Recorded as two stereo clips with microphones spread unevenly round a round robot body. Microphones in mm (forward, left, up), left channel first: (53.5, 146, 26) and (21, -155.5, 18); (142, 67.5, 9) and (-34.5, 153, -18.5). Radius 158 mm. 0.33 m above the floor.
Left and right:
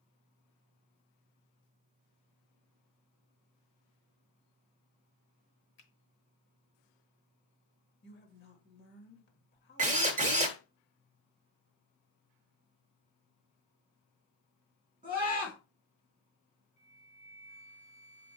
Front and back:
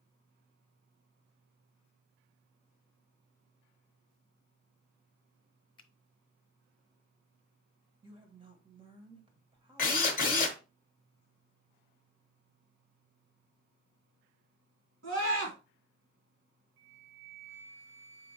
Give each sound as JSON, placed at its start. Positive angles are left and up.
{"t": 5.8, "sound": "a finger snap", "azimuth_deg": 45, "distance_m": 1.1}
{"t": 8.0, "sound": "a woman speaking", "azimuth_deg": 120, "distance_m": 1.4}
{"t": 9.8, "sound": "a drill", "azimuth_deg": -50, "distance_m": 1.0}
{"t": 15.0, "sound": "a scream", "azimuth_deg": -170, "distance_m": 3.0}
{"t": 16.8, "sound": "a flute", "azimuth_deg": 155, "distance_m": 2.5}